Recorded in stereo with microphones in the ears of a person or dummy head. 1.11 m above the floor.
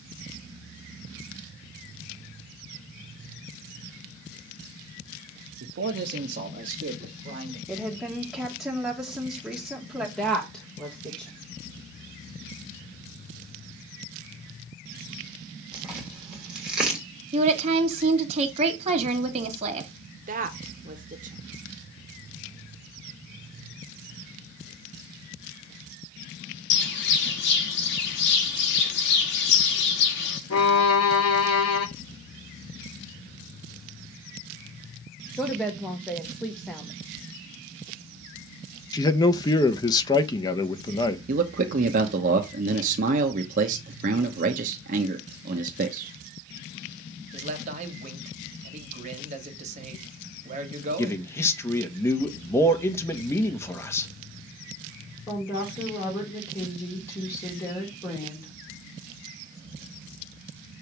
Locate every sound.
5.6 s a man speaking: 70° right (ahead or behind), 0.8 m; by 7.6 s 25° right (ahead or behind), 2.5 m
7.7 s a woman speaking: centre (ahead or behind), 3 m
10.2 s a woman speaking: 5° left (ahead or behind), 1.5 m
15.7 s tearing paper: centre (ahead or behind), 2.5 m
17.3 s a woman speaking: 35° right (ahead or behind), 2 m
20.3 s a woman speaking: 40° right (ahead or behind), 0.8 m
26.7 s a bird: 60° left (ahead or behind), 0.9 m
30.5 s a violin: 70° left (ahead or behind), 0.8 m
35.4 s a woman speaking: 5° left (ahead or behind), 1.2 m
38.9 s a man speaking: 25° left (ahead or behind), 0.8 m
41.3 s a man speaking: 45° right (ahead or behind), 0.9 m
47.3 s a man speaking: 45° right (ahead or behind), 2.0 m
51.0 s a man speaking: 15° left (ahead or behind), 1.2 m
55.3 s a woman speaking: 20° left (ahead or behind), 4.5 m